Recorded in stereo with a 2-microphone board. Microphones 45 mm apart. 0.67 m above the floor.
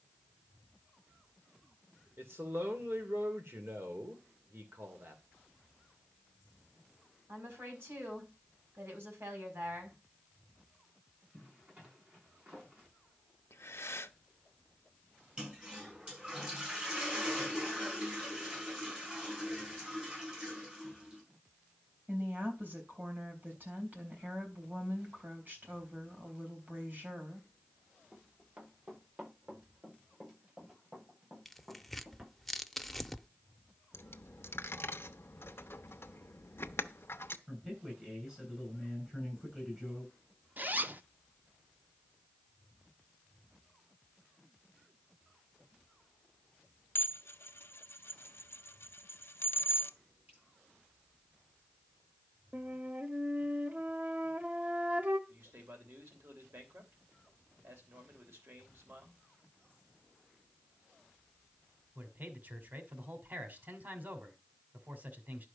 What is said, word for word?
It's a lonely road, you know, he called out. I'm afraid too that it was a failure there. In the opposite corner of the tent, an Arab woman crouched over a little brazier. From Pickwick, eh? Said the little man, turning quickly to Job. You stay by the news until it is bankrupt? Asked Norman with a strange smile. Would have paid the church rate for the whole parish ten times over before such a thing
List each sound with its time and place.
2.2 s a man speaking: 65° right (ahead or behind), 2.5 m
7.3 s a woman speaking: 60° right (ahead or behind), 4.5 m
11.3 s a zipper: 35° right (ahead or behind), 7 m
13.5 s breathing: 80° left, 0.7 m
15.4 s a toilet flushing: 25° right (ahead or behind), 6 m
22.1 s a woman speaking: 45° right (ahead or behind), 3.5 m
28.1 s running footsteps: 35° right (ahead or behind), 8 m; by 32.3 s 20° right (ahead or behind), 8 m
31.4 s tearing paper: 5° left (ahead or behind), 0.6 m
33.9 s a dropped coin: 65° left (ahead or behind), 0.7 m
37.5 s a man speaking: 25° right (ahead or behind), 7 m
40.6 s a zipper: 45° right (ahead or behind), 0.6 m
47.0 s dishes clattering: 60° left (ahead or behind), 0.5 m
50.3 s dripping: 40° right (ahead or behind), 8.5 m
52.5 s a flute: 35° right (ahead or behind), 0.8 m
55.3 s a man speaking: 70° right (ahead or behind), 3 m
62.0 s a man speaking: 50° right (ahead or behind), 2.5 m